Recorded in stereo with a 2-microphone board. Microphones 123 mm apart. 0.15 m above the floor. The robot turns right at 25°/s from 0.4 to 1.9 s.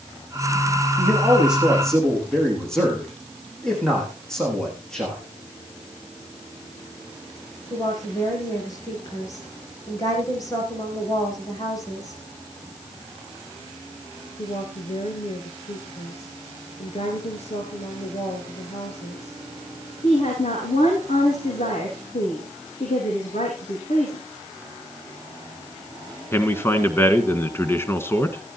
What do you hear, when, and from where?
1.0 s a man speaking: 20° right (ahead or behind), 7 m; by 5.2 s 5° left (ahead or behind), 7 m
7.7 s a woman speaking: 30° left (ahead or behind), 7.5 m
14.4 s a woman speaking: 60° left (ahead or behind), 2.5 m
20.0 s a woman speaking: 75° left (ahead or behind), 7 m
26.3 s a man speaking: 20° left (ahead or behind), 1.5 m